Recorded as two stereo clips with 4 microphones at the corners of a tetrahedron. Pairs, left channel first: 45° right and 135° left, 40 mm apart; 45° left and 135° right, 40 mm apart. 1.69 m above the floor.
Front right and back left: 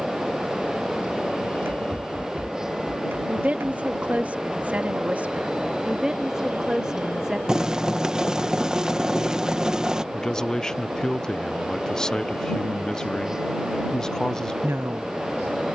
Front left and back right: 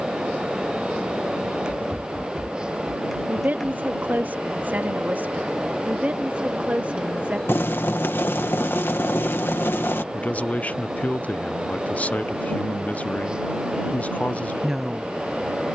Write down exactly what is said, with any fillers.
We bitten so closely and said in a whisper. We bitten so closely and said. Desolation appealed to him like the sight of human misery, whose cause is no.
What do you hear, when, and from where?
1.4 s running footsteps: 165° left; by 4.3 s 120° left
3.3 s a woman speaking: 170° right
5.9 s a woman speaking: 160° right
7.5 s boiling: 65° left
10.1 s a man speaking: 25° left
14.6 s a woman speaking: 145° left